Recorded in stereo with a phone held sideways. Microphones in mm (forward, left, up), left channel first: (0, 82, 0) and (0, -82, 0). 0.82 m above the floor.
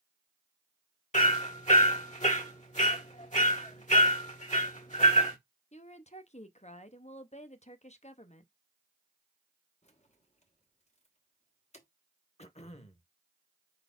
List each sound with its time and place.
1.1 s hammering: 50° left (ahead or behind), 1.7 m
5.7 s a woman speaking: 45° left (ahead or behind), 0.7 m
9.8 s keys jangling: 45° left (ahead or behind), 1.1 m
12.4 s throat clearing: 40° left (ahead or behind), 0.6 m